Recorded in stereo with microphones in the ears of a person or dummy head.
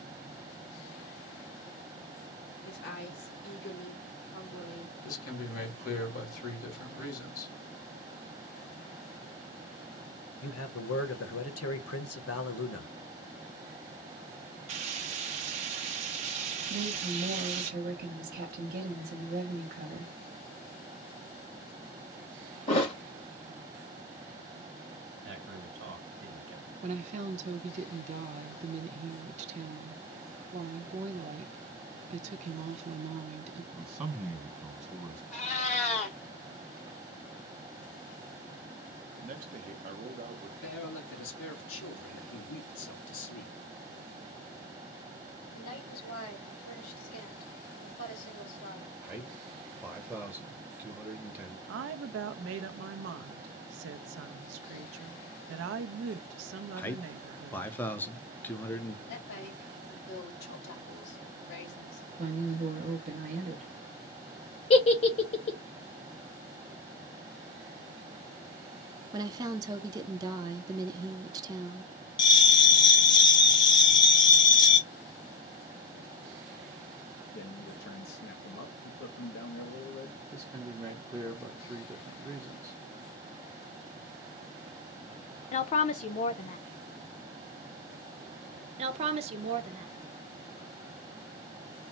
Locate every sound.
2.6 s a woman speaking: 60° left (ahead or behind), 1.4 m; by 4.9 s 55° left (ahead or behind), 2.5 m
5.0 s a man speaking: 45° left (ahead or behind), 2.5 m
10.4 s a man speaking: 75° left (ahead or behind), 0.9 m
14.7 s frying: 45° right (ahead or behind), 0.7 m
16.7 s a woman speaking: 50° right (ahead or behind), 1.1 m
22.7 s a thud: 35° left (ahead or behind), 2.5 m
25.2 s a man speaking: 65° right (ahead or behind), 1.3 m
26.8 s a woman speaking: 45° right (ahead or behind), 0.6 m
33.7 s a man speaking: 25° right (ahead or behind), 1.3 m
35.3 s a cat meowing: 35° left (ahead or behind), 1.2 m
39.2 s a man speaking: 45° right (ahead or behind), 0.7 m
40.6 s a man speaking: 75° left (ahead or behind), 2 m
45.5 s a woman speaking: 50° left (ahead or behind), 2.5 m
49.0 s a man speaking: 5° right (ahead or behind), 0.8 m
51.7 s a woman speaking: 75° right (ahead or behind), 0.5 m
56.8 s a man speaking: 10° left (ahead or behind), 0.6 m
59.1 s a woman speaking: 60° left (ahead or behind), 2.5 m
62.2 s a woman speaking: 40° right (ahead or behind), 0.7 m
64.7 s a giggle: 30° left (ahead or behind), 0.7 m
69.1 s a woman speaking: 20° right (ahead or behind), 0.6 m
72.2 s a bell: 25° left (ahead or behind), 1.2 m
77.3 s a man speaking: 60° left (ahead or behind), 0.8 m
80.3 s a man speaking: 15° right (ahead or behind), 0.8 m
85.5 s a woman speaking: 30° left (ahead or behind), 0.5 m
88.8 s a woman speaking: 40° right (ahead or behind), 0.7 m